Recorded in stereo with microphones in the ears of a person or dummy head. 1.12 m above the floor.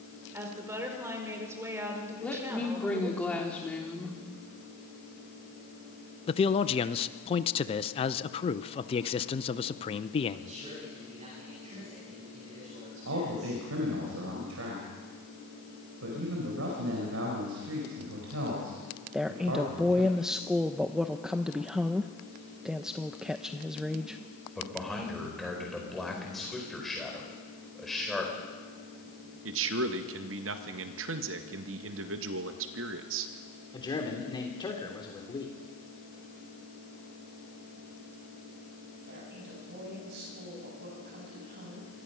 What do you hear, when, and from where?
0.3 s a woman speaking: 15° right (ahead or behind), 4.5 m
2.2 s a woman speaking: 10° left (ahead or behind), 3.5 m
6.3 s a man speaking: 30° left (ahead or behind), 0.7 m
10.4 s a man speaking: 35° right (ahead or behind), 9.5 m
13.1 s a man speaking: 70° right (ahead or behind), 4.5 m
19.1 s a woman speaking: 5° right (ahead or behind), 0.7 m
24.6 s a man speaking: 5° left (ahead or behind), 5 m
29.4 s a man speaking: 60° right (ahead or behind), 1.6 m
33.7 s a man speaking: 25° left (ahead or behind), 3 m
39.1 s a woman speaking: 50° right (ahead or behind), 9 m